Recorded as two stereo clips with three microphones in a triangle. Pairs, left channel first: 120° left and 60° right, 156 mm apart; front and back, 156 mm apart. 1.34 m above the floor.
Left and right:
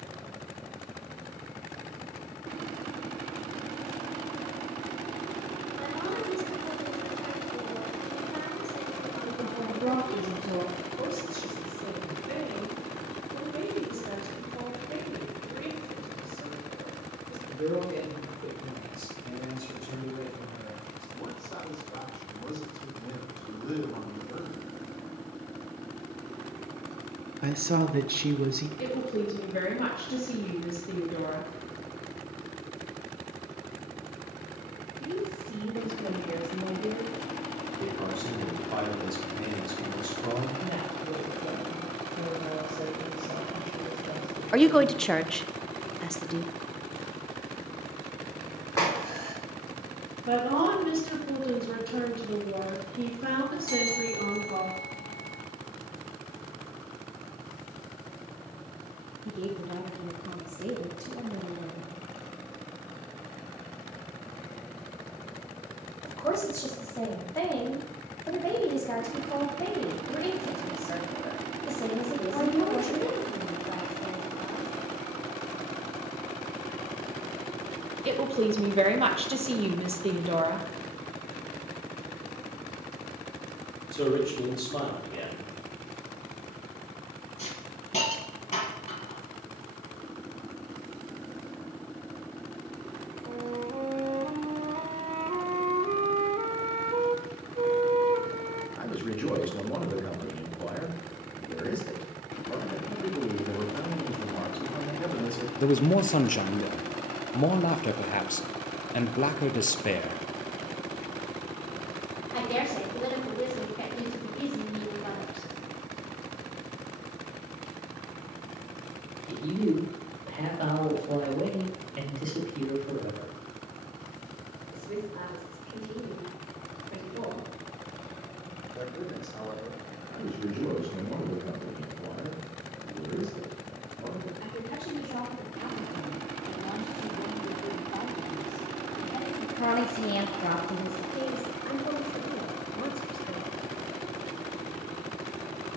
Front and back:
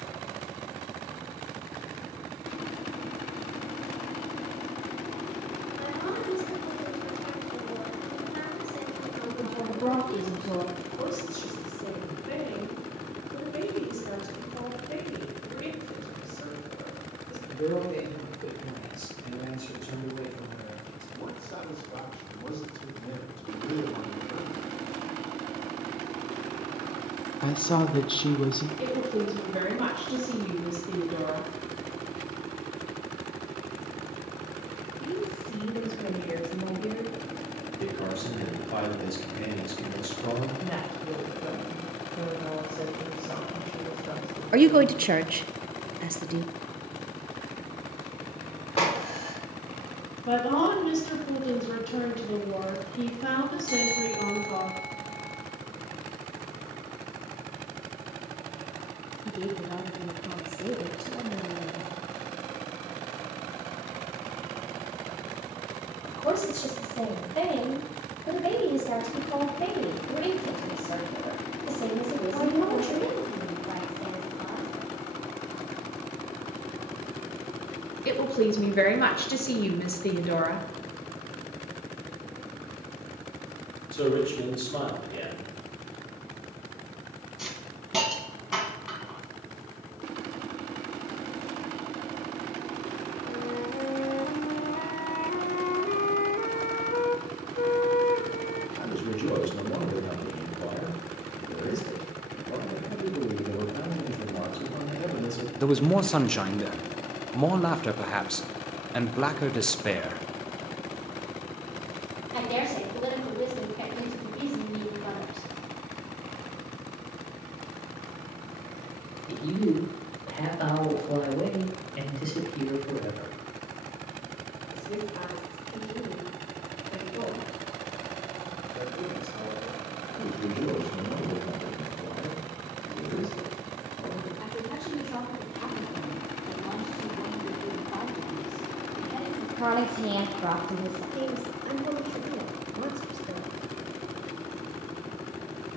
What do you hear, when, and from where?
5.8 s a woman speaking: 35° left, 4.5 m
9.2 s a woman speaking: 65° right, 1.1 m
10.7 s a woman speaking: 40° right, 4 m
17.5 s a man speaking: 45° right, 3.5 m
21.1 s a man speaking: 55° left, 2.5 m
27.4 s a woman speaking: 60° right, 0.7 m
28.8 s a woman speaking: 130° left, 1.5 m
35.0 s a woman speaking: 30° right, 2.5 m
37.8 s a man speaking: straight ahead, 3.5 m
40.6 s a woman speaking: 80° right, 1.5 m
44.5 s a woman speaking: 155° right, 0.5 m
48.8 s a crack: 45° left, 4.5 m
50.2 s a woman speaking: 45° right, 2.5 m
53.7 s a bell: 55° left, 4 m
59.2 s a woman speaking: 95° right, 1.4 m
66.0 s a woman speaking: 45° left, 3 m
72.3 s a woman speaking: 50° left, 4 m
78.0 s a woman speaking: 10° right, 1.3 m
83.9 s a man speaking: 55° left, 4.5 m
87.4 s a hiss: 90° left, 1.9 m
93.3 s a flute: 15° right, 0.6 m
98.8 s a man speaking: 40° left, 2 m
105.6 s a man speaking: 85° left, 0.6 m
112.3 s a woman speaking: 40° left, 3.5 m
119.3 s a man speaking: 25° right, 2.5 m
124.7 s a woman speaking: 40° right, 4.5 m
128.7 s a man speaking: 175° right, 1.9 m
130.1 s a man speaking: 10° right, 3 m
134.4 s a woman speaking: 95° left, 2.5 m
139.6 s a woman speaking: 120° left, 0.7 m
141.2 s a woman speaking: 140° left, 1.8 m